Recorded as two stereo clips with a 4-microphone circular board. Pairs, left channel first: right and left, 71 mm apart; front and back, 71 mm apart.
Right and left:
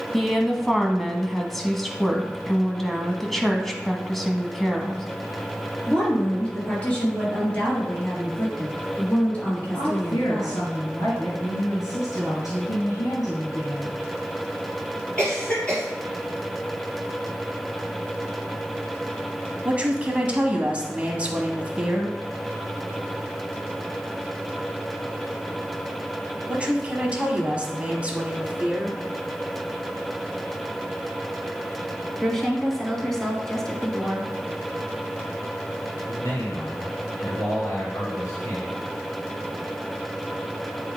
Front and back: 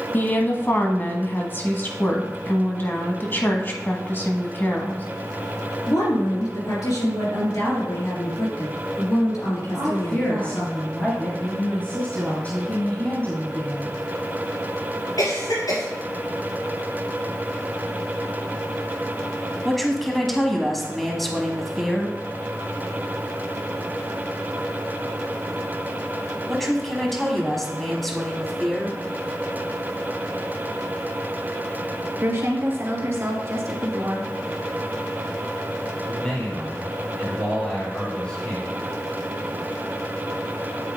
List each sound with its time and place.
0.1 s a woman speaking: 5° right, 1.2 m
5.9 s a woman speaking: 20° right, 3.5 m
9.7 s a woman speaking: 65° right, 2.5 m
15.2 s a cough: 15° right, 3 m
19.6 s a woman speaking: 85° left, 1.0 m
26.5 s a woman speaking: 80° left, 1.4 m
32.2 s a woman speaking: 170° right, 1.7 m
36.1 s a man speaking: 70° right, 2.5 m